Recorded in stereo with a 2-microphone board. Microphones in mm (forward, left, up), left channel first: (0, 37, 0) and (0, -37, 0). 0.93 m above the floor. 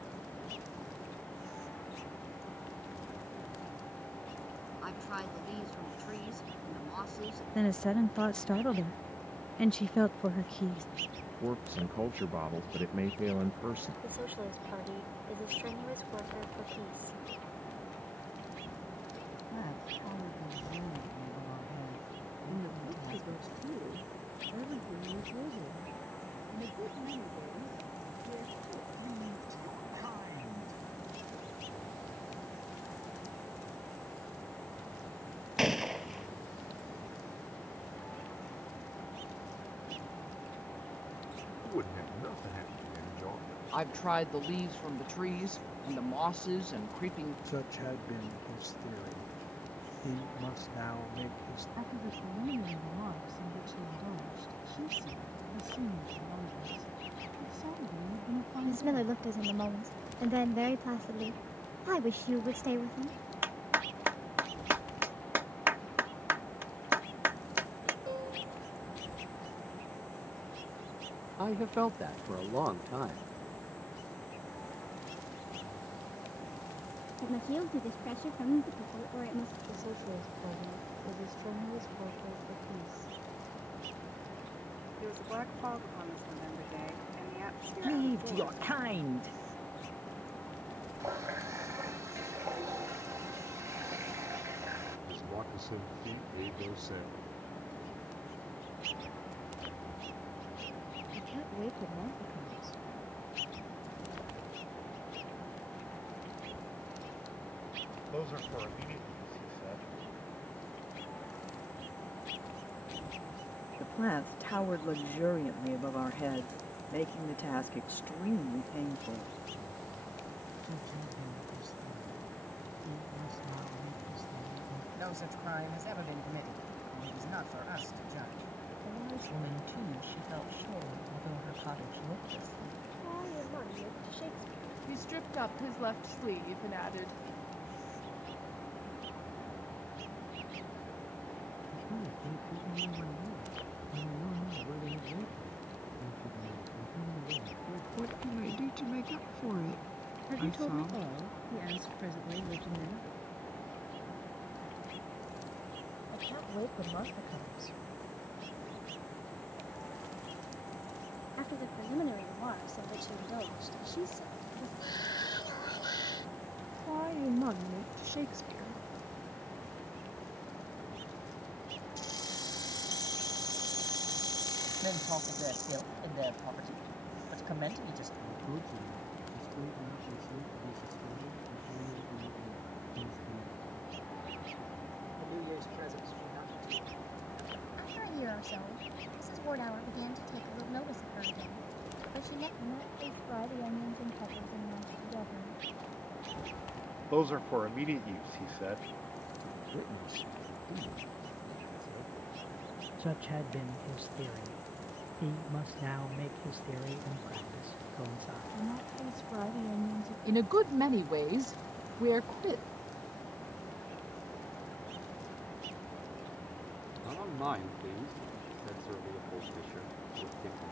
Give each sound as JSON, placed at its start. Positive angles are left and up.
{"t": 4.8, "sound": "a woman speaking", "side_deg": 5}
{"t": 7.5, "sound": "a woman speaking", "side_deg": 10}
{"t": 11.4, "sound": "a man speaking", "side_deg": -25}
{"t": 14.0, "sound": "a woman speaking", "side_deg": -25}
{"t": 19.3, "sound": "a woman speaking", "side_deg": 65}
{"t": 22.5, "sound": "a woman speaking", "side_deg": -55}
{"t": 26.5, "sound": "a woman speaking", "side_deg": -45}
{"t": 29.0, "sound": "a man speaking", "side_deg": -50}
{"t": 35.6, "sound": "a gunshot", "side_deg": -5}
{"t": 41.6, "sound": "a man speaking", "side_deg": 35}
{"t": 43.7, "sound": "a woman speaking", "side_deg": 15}
{"t": 47.5, "sound": "a man speaking", "side_deg": 50}
{"t": 51.8, "sound": "a woman speaking", "side_deg": -70}
{"t": 58.6, "sound": "a woman speaking", "side_deg": -35}
{"t": 63.4, "sound": "a clap", "side_deg": -30}
{"t": 68.1, "sound": "a piano", "side_deg": -85}
{"t": 71.4, "sound": "a man speaking", "side_deg": -25}
{"t": 77.2, "sound": "a woman speaking", "side_deg": 30}
{"t": 79.7, "sound": "a woman speaking", "side_deg": -70}
{"t": 85.0, "sound": "a woman speaking", "side_deg": -25}
{"t": 87.8, "sound": "a man speaking", "side_deg": -30}
{"t": 91.0, "sound": "a running tap", "side_deg": -40}
{"t": 95.1, "sound": "a man speaking", "side_deg": -75}
{"t": 101.2, "sound": "a woman speaking", "side_deg": 0}
{"t": 108.1, "sound": "a man speaking", "side_deg": 20}
{"t": 113.8, "sound": "a woman speaking", "side_deg": 30}
{"t": 120.6, "sound": "a man speaking", "side_deg": -60}
{"t": 125.0, "sound": "a man speaking", "side_deg": -45}
{"t": 128.8, "sound": "a woman speaking", "side_deg": -35}
{"t": 133.0, "sound": "a woman speaking", "side_deg": 20}
{"t": 134.9, "sound": "a woman speaking", "side_deg": 40}
{"t": 141.7, "sound": "a man speaking", "side_deg": 25}
{"t": 148.0, "sound": "a woman speaking", "side_deg": 10}
{"t": 150.3, "sound": "a woman speaking", "side_deg": -15}
{"t": 156.1, "sound": "a woman speaking", "side_deg": 80}
{"t": 161.4, "sound": "a woman speaking", "side_deg": 75}
{"t": 164.8, "sound": "a shout", "side_deg": 80}
{"t": 166.9, "sound": "a woman speaking", "side_deg": -40}
{"t": 172.0, "sound": "keys jangling", "side_deg": 60}
{"t": 174.8, "sound": "a man speaking", "side_deg": -70}
{"t": 178.2, "sound": "a man speaking", "side_deg": -55}
{"t": 185.2, "sound": "a man speaking", "side_deg": -60}
{"t": 187.8, "sound": "a woman speaking", "side_deg": 50}
{"t": 192.6, "sound": "a woman speaking", "side_deg": 25}
{"t": 197.1, "sound": "a man speaking", "side_deg": -20}
{"t": 199.4, "sound": "a woman speaking", "side_deg": -85}
{"t": 203.0, "sound": "a man speaking", "side_deg": -20}
{"t": 208.5, "sound": "a woman speaking", "side_deg": -10}
{"t": 210.2, "sound": "a woman speaking", "side_deg": -60}
{"t": 217.0, "sound": "a man speaking", "side_deg": -15}